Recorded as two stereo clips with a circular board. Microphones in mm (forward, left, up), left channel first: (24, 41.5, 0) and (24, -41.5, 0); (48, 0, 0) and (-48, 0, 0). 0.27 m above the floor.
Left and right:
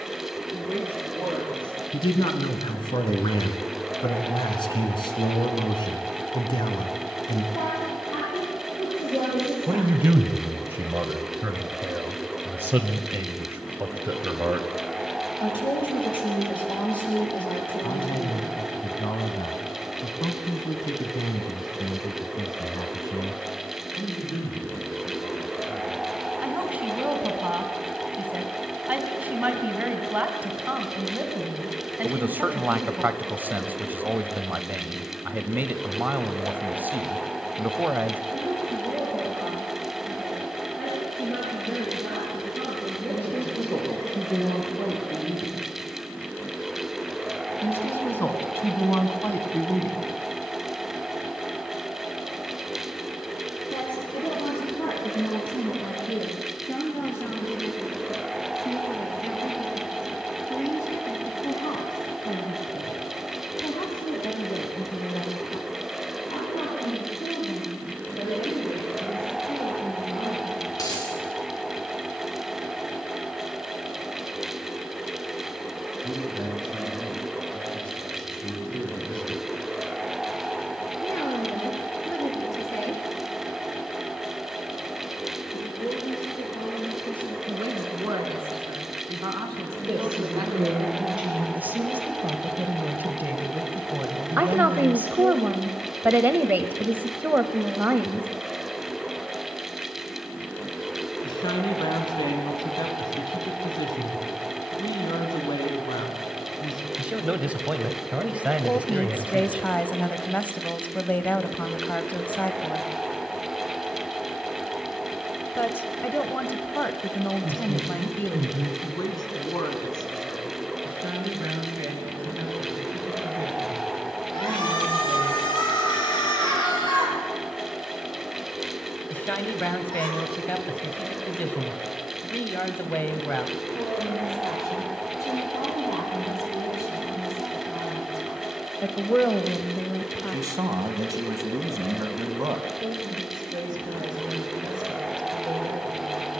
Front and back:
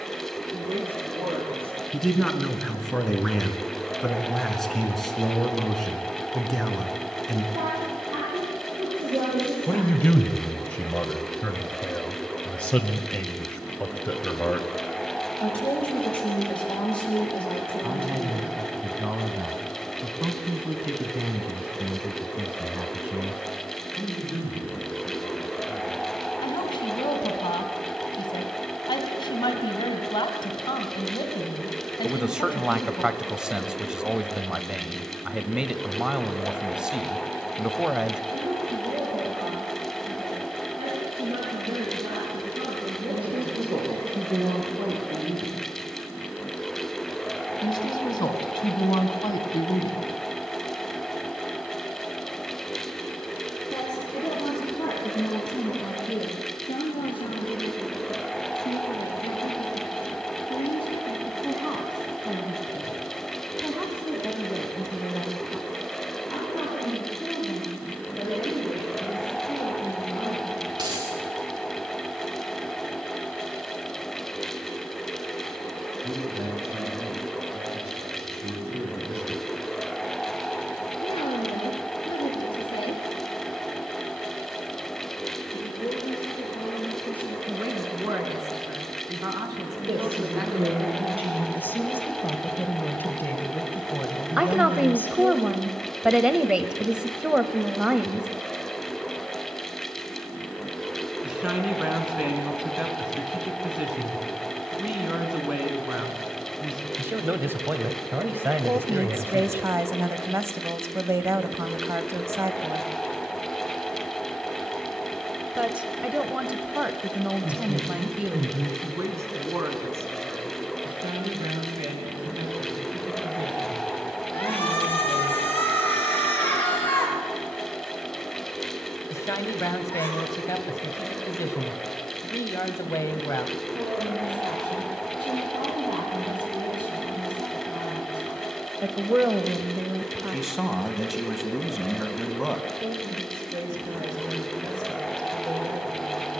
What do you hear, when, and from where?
0.5 s a woman speaking: 155° left, 4.5 m; by 1.8 s 170° left, 5.5 m
1.9 s a man speaking: 85° left, 2.5 m
7.5 s a woman speaking: 145° left, 7 m
9.7 s a man speaking: 60° right, 1.0 m
15.4 s a woman speaking: 80° left, 7 m
17.8 s a man speaking: 110° left, 1.7 m
23.9 s a man speaking: 95° left, 9.5 m
26.4 s a woman speaking: 20° right, 2.5 m
32.0 s a man speaking: 110° right, 0.9 m
38.3 s a woman speaking: 175° left, 6 m
43.1 s a woman speaking: 155° left, 5.5 m
47.6 s a woman speaking: 30° left, 2.5 m
53.7 s a woman speaking: 80° left, 6 m
56.7 s a woman speaking: 30° left, 4.5 m
61.4 s a woman speaking: 100° left, 2.5 m
66.3 s a woman speaking: 95° left, 10 m
70.7 s a dropped coin: 135° left, 5 m
76.0 s a man speaking: 175° left, 10 m
81.0 s a woman speaking: 35° left, 6 m
85.5 s a man speaking: 70° left, 5.5 m
87.5 s a woman speaking: 135° right, 2.5 m
89.9 s a woman speaking: 165° right, 7 m
91.5 s a woman speaking: 45° right, 1.6 m
94.4 s a woman speaking: 110° right, 1.0 m
101.2 s a man speaking: 100° left, 3 m
107.0 s a man speaking: 145° right, 1.4 m
108.6 s a woman speaking: 145° left, 1.1 m
115.5 s a woman speaking: 120° left, 0.9 m
117.4 s a woman speaking: 120° right, 4 m
118.8 s a woman speaking: 120° left, 2.5 m
120.8 s a man speaking: 155° right, 5 m
124.3 s a shout: 70° left, 5 m
129.1 s a man speaking: 35° left, 1.6 m
133.8 s a woman speaking: 140° left, 7 m
138.8 s a woman speaking: 140° left, 1.2 m
140.3 s a man speaking: 95° right, 1.6 m
142.8 s a woman speaking: 130° right, 5.5 m